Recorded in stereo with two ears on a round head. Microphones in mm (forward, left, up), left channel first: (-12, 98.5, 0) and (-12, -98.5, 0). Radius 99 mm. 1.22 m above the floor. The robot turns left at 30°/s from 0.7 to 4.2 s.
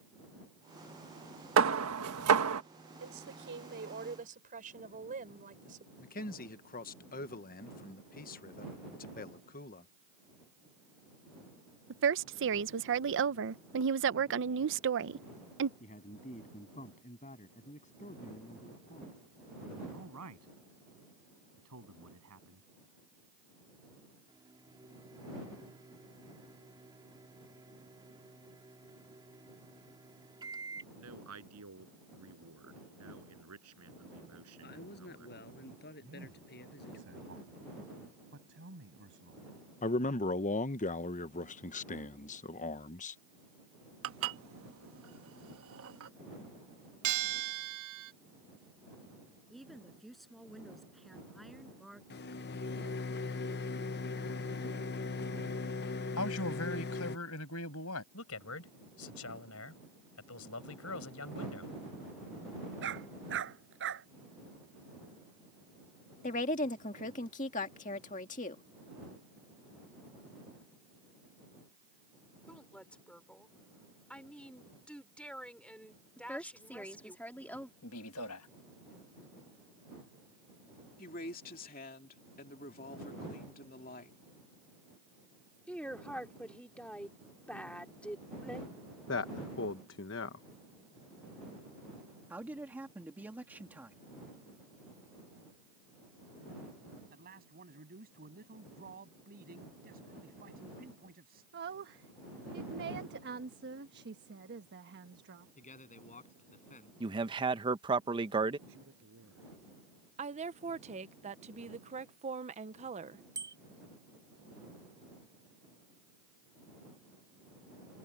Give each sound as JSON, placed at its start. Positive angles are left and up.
{"t": 1.6, "sound": "hammering", "azimuth_deg": -65}
{"t": 3.0, "sound": "a woman speaking", "azimuth_deg": -105}
{"t": 6.0, "sound": "a man speaking", "side_deg": 45}
{"t": 11.9, "sound": "a woman speaking", "side_deg": -65}
{"t": 15.8, "sound": "a man speaking", "side_deg": 35}
{"t": 19.9, "sound": "a man speaking", "side_deg": -85}
{"t": 24.3, "sound": "a microwave", "side_deg": -20}
{"t": 30.9, "sound": "a man speaking", "side_deg": -80}
{"t": 34.6, "sound": "a man speaking", "side_deg": 55}
{"t": 36.0, "sound": "a man speaking", "side_deg": -60}
{"t": 39.8, "sound": "a man speaking", "side_deg": 35}
{"t": 44.0, "sound": "dishes clattering", "side_deg": -70}
{"t": 47.0, "sound": "a bell", "side_deg": -85}
{"t": 49.5, "sound": "a woman speaking", "side_deg": 0}
{"t": 52.1, "sound": "a microwave", "side_deg": 55}
{"t": 56.2, "sound": "a man speaking", "side_deg": 85}
{"t": 58.1, "sound": "a man speaking", "side_deg": 70}
{"t": 62.8, "sound": "a dog barking", "side_deg": -65}
{"t": 66.2, "sound": "a woman speaking", "side_deg": 35}
{"t": 72.5, "sound": "a woman speaking", "side_deg": 5}
{"t": 76.2, "sound": "a woman speaking", "side_deg": 10}
{"t": 77.8, "sound": "a man speaking", "side_deg": 80}
{"t": 81.0, "sound": "a woman speaking", "side_deg": 40}
{"t": 85.7, "sound": "a woman speaking", "side_deg": 5}
{"t": 89.1, "sound": "a man speaking", "side_deg": 65}
{"t": 92.3, "sound": "a man speaking", "side_deg": -10}
{"t": 97.1, "sound": "a man speaking", "side_deg": -45}
{"t": 101.5, "sound": "a woman speaking", "side_deg": -55}
{"t": 105.6, "sound": "a man speaking", "side_deg": 40}
{"t": 107.0, "sound": "a man speaking", "side_deg": -25}
{"t": 108.7, "sound": "a man speaking", "side_deg": -70}
{"t": 110.2, "sound": "a woman speaking", "side_deg": -35}
{"t": 113.3, "sound": "a bicycle bell", "side_deg": -15}